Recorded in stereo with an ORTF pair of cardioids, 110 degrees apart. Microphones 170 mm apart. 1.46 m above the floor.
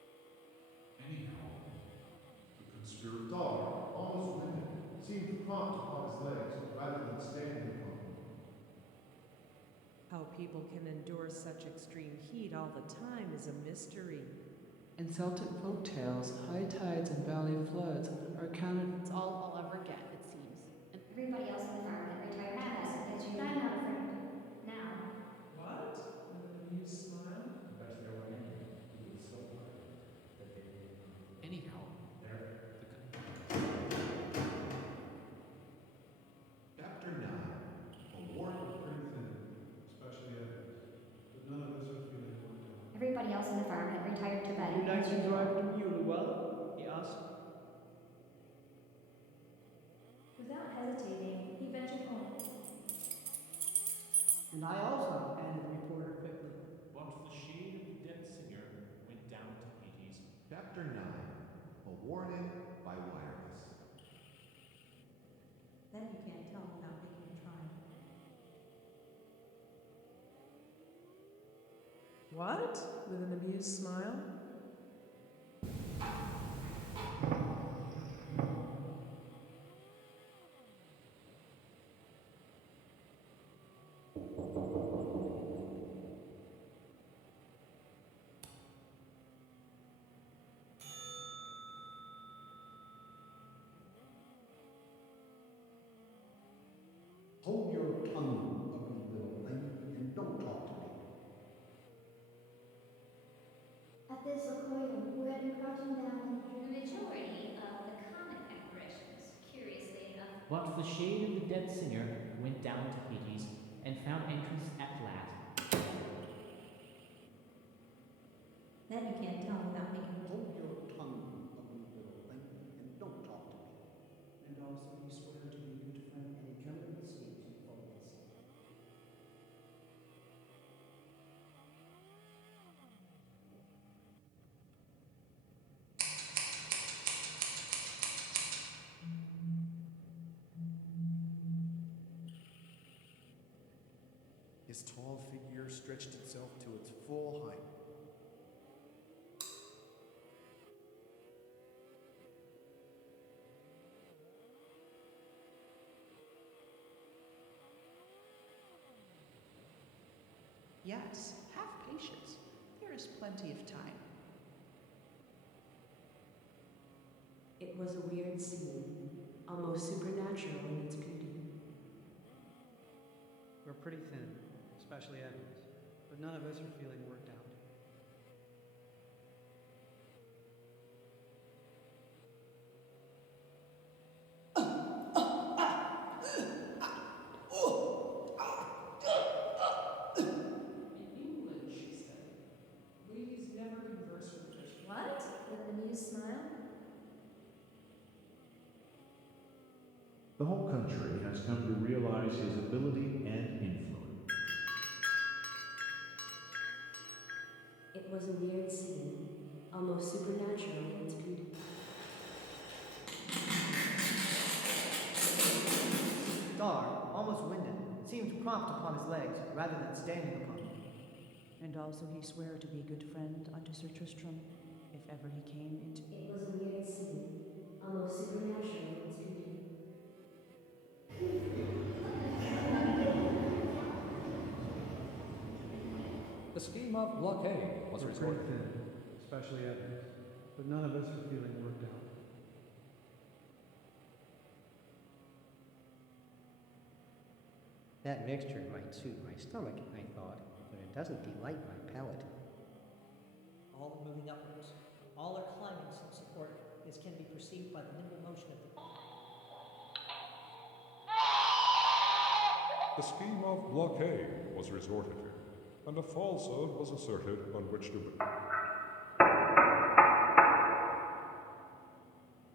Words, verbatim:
Anyhow, the good spirit dog, almost winded, seemed prompt upon his legs rather than standing upon them. How people can endure such extreme heat all the time is a mystery. In Celtic folk tales, high tides and valley floods are counted. It's all I'll ever get, it seems. And everybody else in the farm that retired has gets you. I'm not afraid now. What? And you smile? That's their way. He was so hard that they didn't. Anyhow, there. Chapter nine. A war was pretty thin, especially others. But none of us are feeling good. Everybody else in the farm had retired to bed. Would you like to drive to Mulewell? He asked. Without hesitating, he ventured home. And I also, added the reporter quickly. But the shade of the dead singer went down to Hades. Chapter nine. A warning by wireless. Then you can't tell without making a try. What? With an amused smile? Hold your tongue, ugly little thing, and don't talk to me. At this aquarium, we're at crouching down. The majority of the comic apparitions, curiously enough. But the shade of the dead singer went down to Hades and found entrance at last. Then you can't tell without making. Hold your tongue, ugly little thing, and don't talk to me. And also you swear to be good friend and come and escape you from this. His tall figure stretched itself to its full height. Yes, have patience. There is plenty of time. It was a weird scene, almost supernatural in its beauty. We're pretty thin, especially Evans, but none of us are feeling worked out. The whole country has come to realize his ability and influence. It was a weird scene, almost supernatural in its beauty. Dog, almost winded, seemed prompt upon his legs rather than standing upon them. And also he sware to be a good friend unto Sir Tristram, if ever he came into. It was a weird scene, almost supernatural in its beauty. The scheme of blockade was resorted to, especially Evans, but none of us are feeling worked out. That mixture might suit my stomach, I thought, but it doesn't delight my palate. All are moving upwards. All are climbing some support, as can be perceived by the nimble motion of the... The scheme of blockade was resorted to, and a falsehood was asserted on which to...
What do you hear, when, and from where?
1.0 s a man speaking: 25° right, 3 m
3.3 s a man speaking: 30° left, 1.7 m
10.1 s a woman speaking: 60° right, 0.5 m
15.0 s a woman speaking: 5° right, 1.0 m
19.1 s a woman speaking: 40° right, 0.7 m
21.1 s a woman speaking: 60° right, 2.5 m
22.5 s a woman speaking: 10° left, 3 m
25.5 s a woman speaking: 65° left, 2 m
27.7 s a man speaking: 30° right, 3 m
31.4 s a man speaking: straight ahead, 1.0 m
33.1 s a rattle: 60° left, 1.4 m
36.8 s a man speaking: 40° right, 2.5 m
38.6 s a man speaking: 45° left, 2 m
42.9 s a woman speaking: 10° right, 1.2 m
44.6 s a woman speaking: 55° right, 1.2 m
50.4 s a woman speaking: 50° left, 1.0 m
52.4 s keys jangling: 60° right, 0.9 m
54.5 s a man speaking: 45° right, 1.0 m
56.9 s a man speaking: 50° right, 1.5 m
60.5 s a man speaking: 60° right, 0.8 m
65.9 s a woman speaking: 20° left, 1.7 m
72.3 s a woman speaking: 20° left, 0.7 m
75.6 s ticking: 30° right, 1.8 m
77.2 s a crack: 55° right, 0.7 m
84.2 s knocking: 40° right, 0.7 m
88.4 s a camera shutter: 60° right, 1.0 m
90.8 s a bell: 45° right, 1.2 m
97.4 s a man speaking: 65° left, 1.9 m
104.1 s a woman speaking: 25° left, 2 m
106.6 s a woman speaking: 65° left, 2.0 m
110.5 s a man speaking: 65° right, 0.7 m
115.6 s a door slam: 55° right, 0.6 m
118.9 s a woman speaking: 50° right, 1.9 m
120.3 s a man speaking: 50° right, 1.1 m
124.4 s a woman speaking: 40° right, 2.0 m
126.4 s a man speaking: 10° right, 1.0 m
136.0 s scissors: 65° right, 1.4 m
139.0 s a phone buzzing: 70° left, 1.7 m
144.7 s a man speaking: 60° left, 0.6 m
149.4 s chewing: 25° right, 1.3 m
160.8 s a woman speaking: 60° right, 0.8 m
167.6 s a woman speaking: 5° right, 1.6 m
173.7 s a man speaking: 5° right, 0.7 m
184.6 s a shout: 35° right, 1.1 m
190.9 s a woman speaking: 50° left, 2.5 m
194.8 s a woman speaking: 20° left, 1.5 m
200.4 s a man speaking: 10° right, 0.7 m
204.3 s a doorbell: 10° left, 0.5 m
207.9 s a woman speaking: 30° left, 1.6 m
211.5 s boiling: 35° left, 2.5 m
213.1 s tearing paper: 5° left, 2 m
216.6 s a man speaking: 10° right, 1.2 m
221.6 s a woman speaking: 5° left, 0.7 m
226.1 s a woman speaking: 50° left, 2.0 m
231.1 s laughter: 45° right, 3 m
236.6 s a man speaking: 35° left, 0.8 m
238.0 s a man speaking: 70° right, 0.6 m
248.0 s a man speaking: straight ahead, 0.7 m
253.7 s a man speaking: 40° left, 0.7 m
258.8 s a baby crying: 5° right, 0.8 m
263.0 s a man speaking: 50° left, 0.6 m
268.2 s hammering: 5° left, 0.9 m